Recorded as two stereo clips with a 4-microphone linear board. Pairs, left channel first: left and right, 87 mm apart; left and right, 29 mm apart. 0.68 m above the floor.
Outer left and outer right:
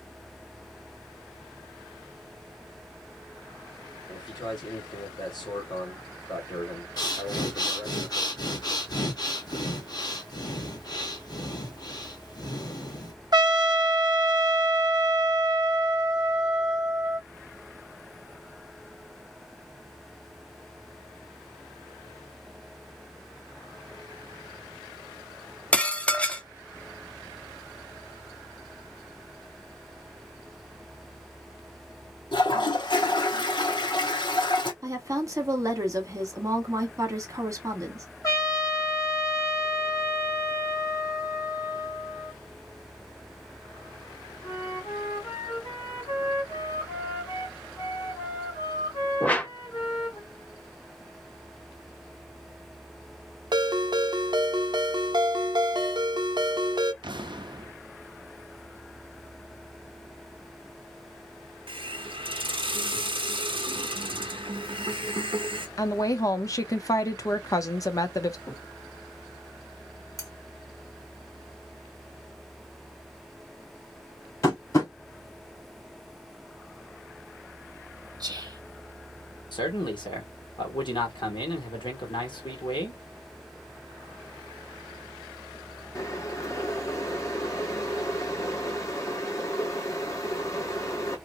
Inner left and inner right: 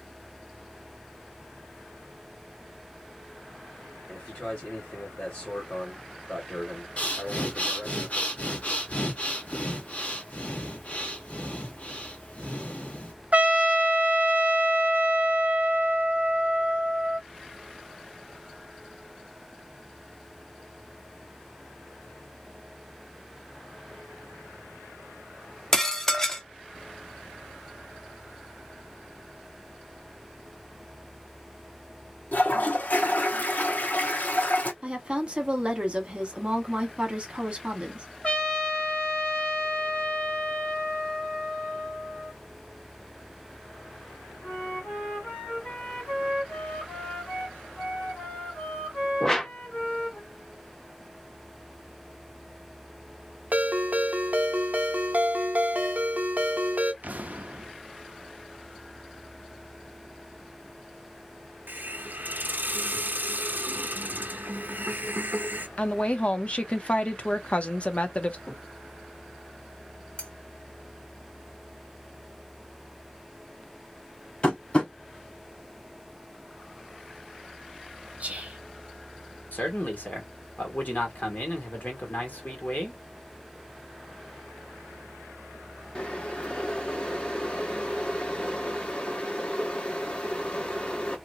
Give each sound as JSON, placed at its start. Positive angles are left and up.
{"t": 4.1, "sound": "a man speaking", "side_deg": 55, "distance_m": 1.6}
{"t": 7.0, "sound": "breathing", "side_deg": 50, "distance_m": 1.0}
{"t": 13.3, "sound": "a trumpet", "side_deg": -50, "distance_m": 0.8}
{"t": 25.7, "sound": "dishes clattering", "side_deg": 15, "distance_m": 0.6}
{"t": 32.3, "sound": "a toilet flushing", "side_deg": 60, "distance_m": 0.8}
{"t": 34.8, "sound": "a woman speaking", "side_deg": -35, "distance_m": 1.2}
{"t": 38.2, "sound": "a trumpet", "side_deg": 45, "distance_m": 1.4}
{"t": 44.4, "sound": "a flute", "side_deg": 70, "distance_m": 2.0}
{"t": 49.2, "sound": "a whoosh", "side_deg": 15, "distance_m": 0.6}
{"t": 53.5, "sound": "a ringtone", "side_deg": -60, "distance_m": 0.6}
{"t": 57.0, "sound": "an explosion", "side_deg": -60, "distance_m": 0.6}
{"t": 61.7, "sound": "a hiss", "side_deg": -85, "distance_m": 0.7}
{"t": 65.8, "sound": "a woman speaking", "side_deg": 40, "distance_m": 0.7}
{"t": 68.5, "sound": "a crack", "side_deg": 30, "distance_m": 1.4}
{"t": 70.2, "sound": "cutlery clinking", "side_deg": 35, "distance_m": 1.2}
{"t": 74.4, "sound": "tapping", "side_deg": 40, "distance_m": 1.7}
{"t": 78.2, "sound": "whispering", "side_deg": -50, "distance_m": 1.2}
{"t": 79.5, "sound": "a man speaking", "side_deg": 65, "distance_m": 1.5}
{"t": 86.0, "sound": "boiling", "side_deg": 35, "distance_m": 0.9}